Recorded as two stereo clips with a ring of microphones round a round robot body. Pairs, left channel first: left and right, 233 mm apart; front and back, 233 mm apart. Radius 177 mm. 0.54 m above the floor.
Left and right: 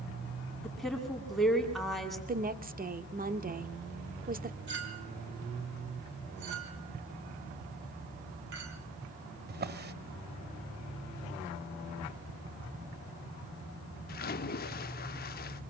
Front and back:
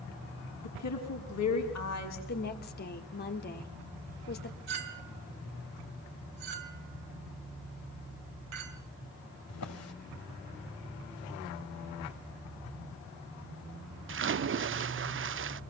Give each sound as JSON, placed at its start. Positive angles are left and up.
{"t": 0.6, "sound": "a woman speaking", "azimuth_deg": 0, "distance_m": 6.0}
{"t": 2.3, "sound": "a woman speaking", "azimuth_deg": -45, "distance_m": 2.0}
{"t": 4.7, "sound": "a clink", "azimuth_deg": -145, "distance_m": 4.0}
{"t": 9.5, "sound": "a drawer", "azimuth_deg": -40, "distance_m": 1.5}
{"t": 14.1, "sound": "a splash", "azimuth_deg": 140, "distance_m": 0.6}